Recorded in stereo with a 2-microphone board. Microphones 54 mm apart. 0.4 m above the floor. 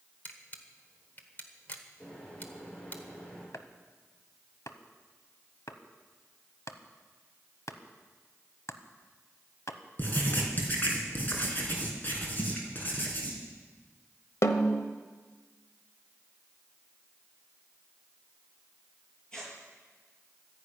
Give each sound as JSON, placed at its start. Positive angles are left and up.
{"t": 0.2, "sound": "a camera shutter", "side_deg": 35, "distance_m": 1.3}
{"t": 2.0, "sound": "a microwave", "side_deg": 15, "distance_m": 8.0}
{"t": 3.5, "sound": "chopping", "side_deg": 70, "distance_m": 0.9}
{"t": 10.0, "sound": "writing", "side_deg": 35, "distance_m": 3.0}
{"t": 14.4, "sound": "a snare drum", "side_deg": 60, "distance_m": 1.1}
{"t": 19.3, "sound": "tearing paper", "side_deg": 10, "distance_m": 5.5}